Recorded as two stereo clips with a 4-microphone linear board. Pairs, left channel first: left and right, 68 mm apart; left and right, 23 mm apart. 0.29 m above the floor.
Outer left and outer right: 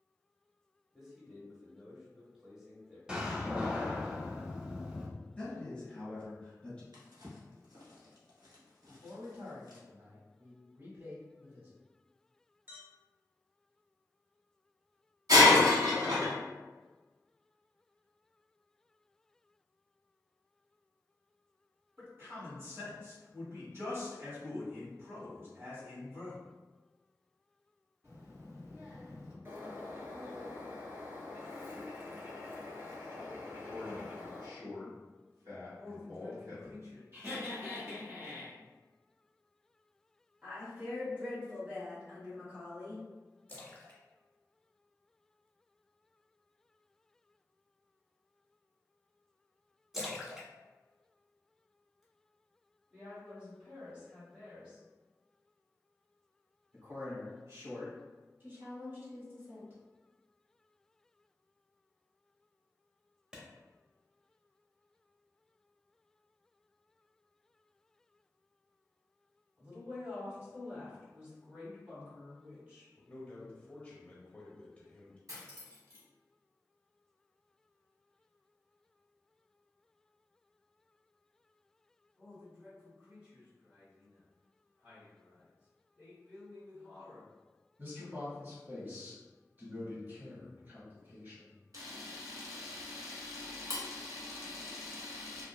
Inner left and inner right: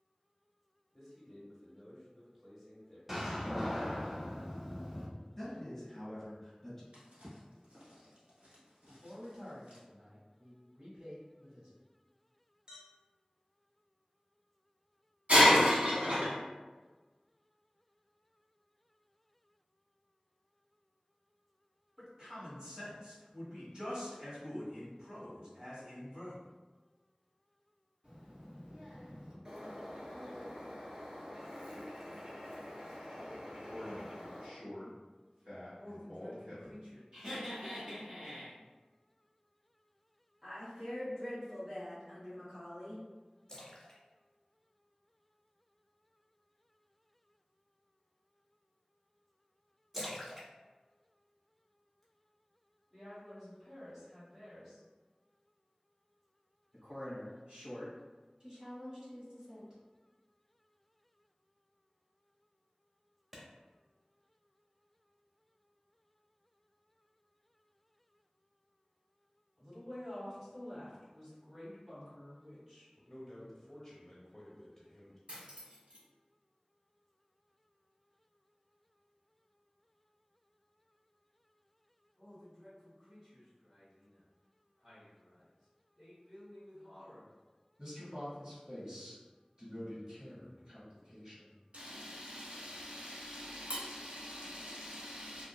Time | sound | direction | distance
0.9 | a man speaking | 10° right (ahead or behind) | 0.9 m
3.1 | a door slam | 15° right (ahead or behind) | 0.6 m
5.4 | a man speaking | 10° left (ahead or behind) | 1.8 m
6.9 | a drawer | 80° right | 1.0 m
8.9 | a man speaking | 40° right (ahead or behind) | 1.3 m
12.7 | a clink | 30° right (ahead or behind) | 0.6 m
15.3 | breaking glass | 75° right (ahead or behind) | 0.8 m
22.0 | a man speaking | 40° right (ahead or behind) | 1.9 m
28.0 | a child speaking | 50° right (ahead or behind) | 1.9 m
29.4 | a bird | 35° right (ahead or behind) | 0.7 m
33.5 | a man speaking | 55° right (ahead or behind) | 1.5 m
35.8 | a man speaking | 50° right (ahead or behind) | 1.9 m
37.1 | laughter | 40° right (ahead or behind) | 1.5 m
40.4 | a woman speaking | 20° right (ahead or behind) | 1.0 m
43.5 | a splash | 30° left (ahead or behind) | 0.7 m
49.9 | a splash | 5° right (ahead or behind) | 0.8 m
52.9 | a woman speaking | 20° right (ahead or behind) | 1.2 m
56.7 | a man speaking | 50° right (ahead or behind) | 1.5 m
58.4 | a woman speaking | 35° right (ahead or behind) | 1.4 m
63.3 | a clap | 15° right (ahead or behind) | 0.7 m
69.6 | a woman speaking | 25° right (ahead or behind) | 1.7 m
73.0 | a man speaking | 20° left (ahead or behind) | 0.9 m
75.3 | cutlery clinking | 60° right (ahead or behind) | 1.0 m
82.2 | a man speaking | 20° right (ahead or behind) | 1.4 m
87.8 | a man speaking | 30° right (ahead or behind) | 1.5 m
91.7 | a camera shutter | 65° right (ahead or behind) | 0.7 m